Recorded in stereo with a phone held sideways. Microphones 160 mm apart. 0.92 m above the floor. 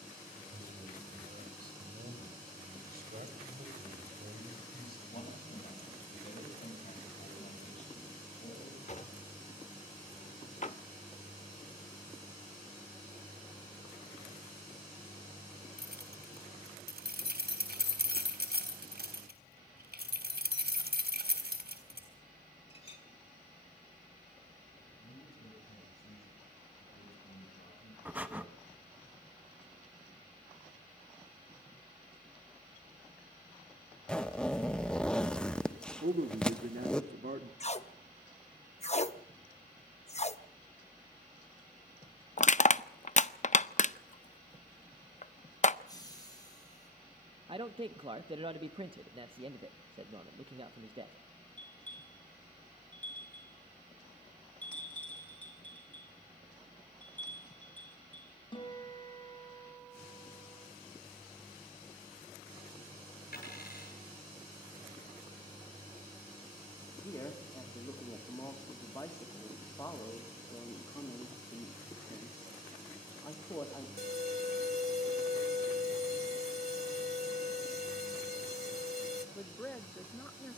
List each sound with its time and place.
0.5 s a man speaking: 80° right, 5 m
5.1 s a man speaking: 50° left (ahead or behind), 7 m
8.9 s a drawer: 50° left (ahead or behind), 0.8 m
15.8 s keys jangling: 90° right, 4 m
22.7 s a clink: 40° left (ahead or behind), 3 m
25.0 s a man speaking: 75° left (ahead or behind), 8.5 m
28.1 s breathing: 10° right (ahead or behind), 1.0 m
34.1 s a zipper: 5° left (ahead or behind), 0.7 m
36.0 s a man speaking: 80° right, 1.1 m
37.6 s tape being pulled: 45° left (ahead or behind), 0.8 m
42.4 s crushing: 50° left (ahead or behind), 0.5 m
45.9 s laughter: 25° left (ahead or behind), 8 m
47.5 s a man speaking: 35° right (ahead or behind), 0.7 m
51.6 s a bell: 10° left (ahead or behind), 4.5 m
58.5 s a guitar: 30° left (ahead or behind), 7 m
63.3 s a dropped coin: 70° left (ahead or behind), 7.5 m
67.0 s a woman speaking: 20° left (ahead or behind), 1.8 m
74.0 s an alarm: 85° right, 2.0 m
79.3 s a woman speaking: 10° left (ahead or behind), 0.8 m